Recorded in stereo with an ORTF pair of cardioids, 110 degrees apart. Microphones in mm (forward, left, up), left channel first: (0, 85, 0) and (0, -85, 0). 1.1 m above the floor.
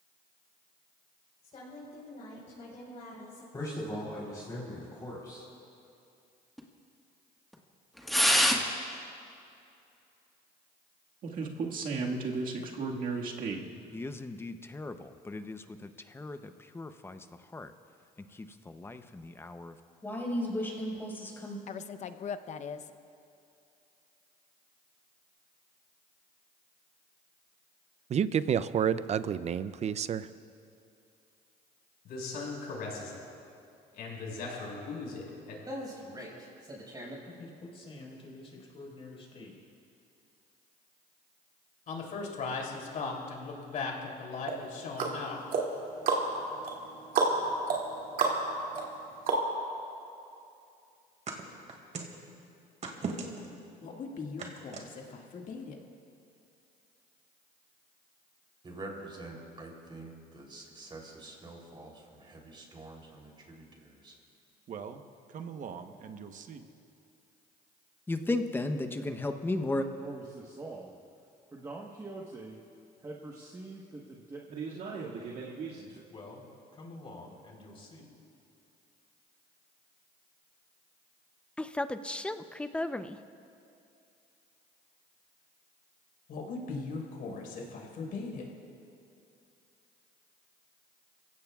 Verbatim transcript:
Stumbling through the night to my dim lattice. First of all, I was never a corpse. What has put Sam into this extraordinary state? He is indeed terrible, but it is with a terror that purifies the heart and keeps the life in the hour of... Why do these wish impulses come? Ever since I grew up, that is. Will you give me a horrid, ugly name, please, sir? The sun caresses it, and the zephyr woos it. At... That is right, said the chairman. What has put Sam into this extraordinary state? On the first rise, he stopped and looked back at the light that shone out. What would be your course if I forbade it? They represent, I think, the successive snowfalls from heavy storms on the tributaries. Well, come along and you'll see. You think, then, that you can help me more... Nor was this all. For Don Quixote had perceived that the death... But he was not able to give any reason to... Well, come along and you'll see. I felt a chill creep over me. What would be your course if I forbade it?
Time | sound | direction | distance
1.4 | a woman speaking | 40° left | 4.5 m
3.5 | a man speaking | 20° left | 4 m
6.6 | a splash | straight ahead | 1.5 m
11.2 | a man speaking | 55° right | 1.8 m
13.9 | a man speaking | 15° left | 0.7 m
20.0 | a woman speaking | 10° left | 5 m
21.7 | a woman speaking | 45° left | 0.8 m
28.1 | a man speaking | 40° right | 0.5 m
32.0 | a man speaking | 70° left | 5.5 m
35.7 | a man speaking | 25° right | 5.5 m
37.3 | a man speaking | 35° left | 4.5 m
41.9 | a man speaking | 50° left | 3 m
44.5 | ticking | 60° right | 2.5 m
51.3 | a thud | 45° right | 2 m
53.8 | a woman speaking | 50° left | 2 m
58.6 | a man speaking | 30° right | 3.5 m
64.7 | a man speaking | 50° right | 1.0 m
68.1 | a man speaking | 10° left | 0.9 m
69.9 | a man speaking | 20° right | 1.3 m
74.5 | a man speaking | 60° right | 2 m
76.1 | a man speaking | 30° left | 4 m
81.6 | a woman speaking | 5° left | 0.6 m
86.3 | a woman speaking | 60° left | 4.5 m